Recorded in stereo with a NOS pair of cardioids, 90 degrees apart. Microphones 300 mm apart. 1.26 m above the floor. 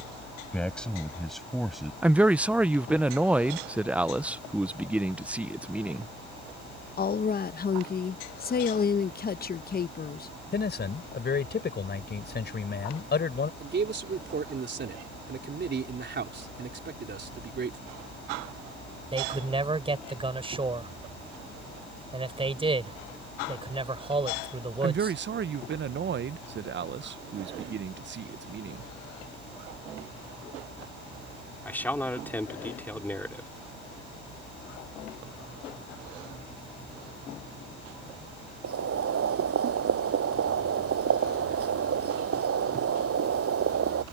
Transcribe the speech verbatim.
Jackson with his forces. I'm very sorry you've been annoyed, said Alice, who was beginning to see its meaning. All right, Hunky. Sail in and cut your capers. Tennyson, a very typical nineteenth century man, uttered one... He gave us a report in the Senate and a committee in the House and expected us to be grateful. They could never get the gun ashore. And if they did, they could never haul it through the woods. I'm very sorry you've been annoyed, said Alice, who was beginning to see its meaning. I shall not attempt a detailed narrative.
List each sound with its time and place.
0.5 s a man speaking: 5° left; by 1.9 s straight ahead
2.0 s a man speaking: 5° right
7.0 s a woman speaking: 30° left
10.5 s a man speaking: 35° left
13.6 s a man speaking: 40° right
19.1 s a man speaking: 20° right
24.8 s a man speaking: 40° right
31.6 s a man speaking: 5° left
38.6 s boiling: 55° right